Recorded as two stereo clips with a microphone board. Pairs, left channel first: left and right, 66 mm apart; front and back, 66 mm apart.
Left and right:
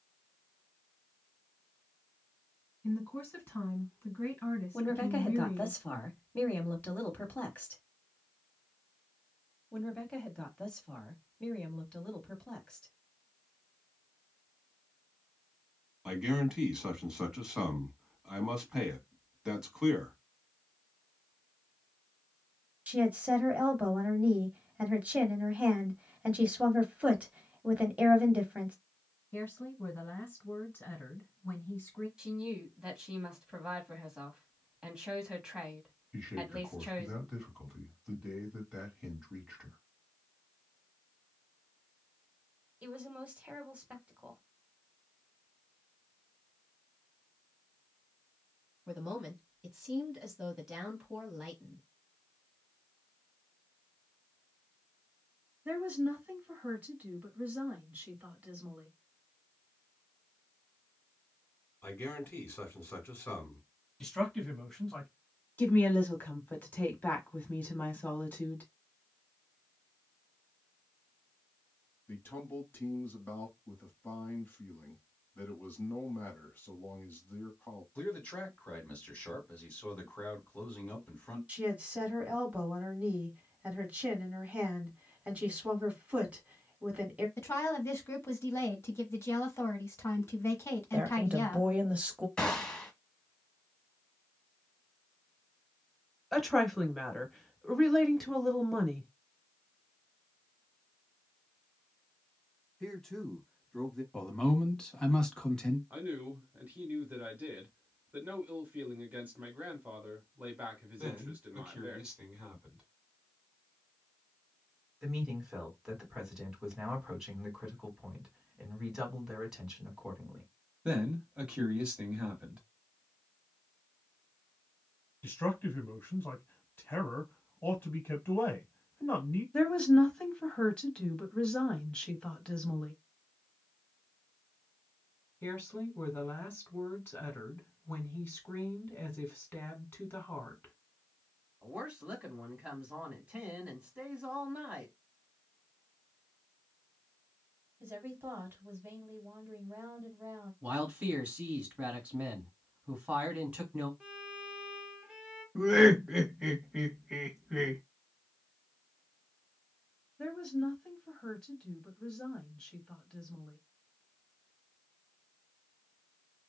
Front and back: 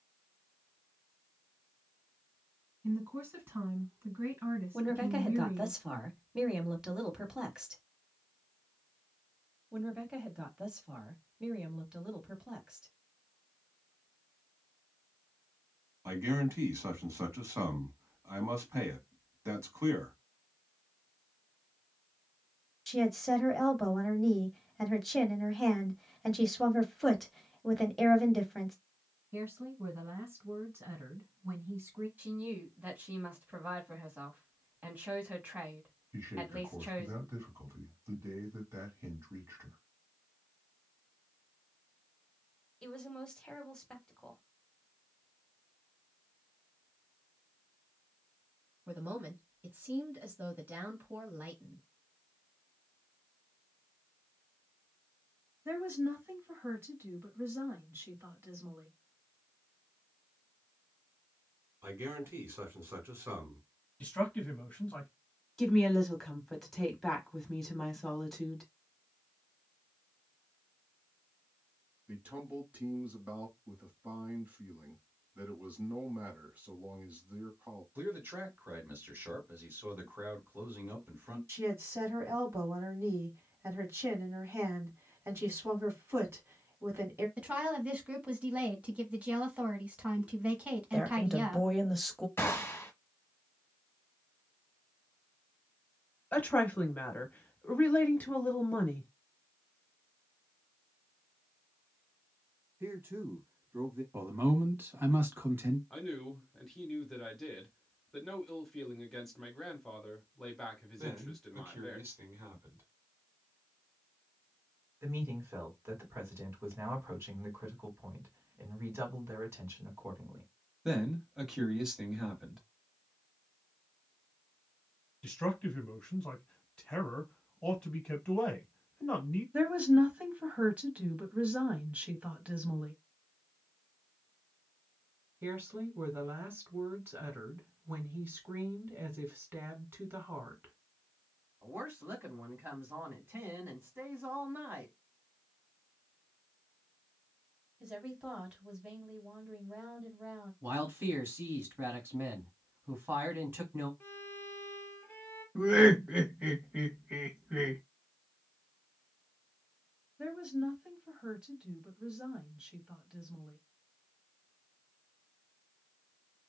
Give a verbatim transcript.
In the course of time, the great artist When Rebecca had got thus far, Miriam looked a little perplexed. When Rebecca had got thus far, Miriam looked a little perplexed. I guarantee such and such a sum. I must pay it. That's clear. She had set her elbow on her knee and her chin in her hand, and she swung her foot with an air of indifference. Scarcely were the last words uttered when he screamed. She knew that she must provide for herself, and chose her trade. She shaped at least course chose without difficulty the day that that hint reached her. It was a most terrible spectacle. For the moment, it seemed as though the downpour lightened. There was nothing for her to do but resign, she thought dismally. I guarantee such and such a sum. Destructive emotions like, give me a little comfort to take back with me to my solitude. They tumbled teams about with a fine feeling that it was no matter so long as their call. Clear the track, cried Mister Sharp as he saw the crowd closing up in front. She had set her elbow on her knee and her chin in her hand, and she swung her foot with an air. The trial of this group was delayed to give the jail authorities time to vacate and there tidy ain't a up. Boy in the school. A trifling matter relating to a little money. Here too drove the. For the moment, I must content. I knew, and he knew that I did, that no ill feeling against my grandfather lay back of his then, interest in my affairs. A curious thing happened. The meeting felt that the president was now approaching the critical point and redoubled their attention accordingly. Then a curious thing happened. Destructive emotions like terror ought to be kept away, and not need. There was nothing for her to do but resign, she thought dismally. Scarcely were the last words uttered when he screamed as if stabbed to the heart. A worse-looking one comes on at ten and stays all night. His every thought was vainly wandering round and round. Wild fear seized Braddock's men, who fired and took no. There was nothing for her to do but resign, she thought dismally.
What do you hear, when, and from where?
2.8 s a woman speaking: 140° left, 2 m
4.7 s a woman speaking: 115° left, 1.2 m
9.7 s a woman speaking: 135° left, 1.2 m
16.1 s a man speaking: 170° right, 1.4 m
22.9 s a woman speaking: 90° right, 1.0 m
29.3 s a woman speaking: 140° left, 2.0 m
32.2 s a woman speaking: 160° right, 1.5 m
36.1 s a man speaking: 175° right, 2.0 m
42.8 s a woman speaking: 60° right, 1.0 m
48.9 s a woman speaking: 165° right, 1.4 m
55.6 s a woman speaking: 150° right, 1.8 m
61.8 s a man speaking: 145° left, 1.7 m
64.0 s a man speaking: 15° left, 1.6 m
65.6 s a woman speaking: 80° left, 1.5 m
72.1 s a man speaking: 130° left, 1.7 m
78.0 s a man speaking: 145° left, 2 m
81.5 s a woman speaking: 155° right, 1.9 m
87.4 s a woman speaking: 120° left, 1.4 m
90.9 s a woman speaking: 100° right, 0.9 m
92.4 s a gunshot: 20° left, 1.1 m
96.3 s a woman speaking: 5° left, 1.0 m
102.8 s a man speaking: 165° left, 1.2 m
104.1 s a man speaking: 160° left, 1.1 m
105.9 s a man speaking: 85° right, 1.4 m
111.0 s a man speaking: 165° right, 2 m
115.0 s a man speaking: 170° right, 2.0 m
120.8 s a man speaking: 115° right, 1.0 m
125.2 s a man speaking: 65° left, 1.4 m
129.5 s a woman speaking: 145° left, 1.0 m
135.4 s a woman speaking: 140° left, 1.8 m
141.6 s a woman speaking: 155° right, 2.0 m
147.8 s a woman speaking: 115° right, 1.6 m
150.6 s a man speaking: 150° right, 2 m
154.0 s a violin: 30° right, 0.8 m
155.6 s laughter: 165° right, 0.9 m
160.2 s a woman speaking: 140° left, 1.1 m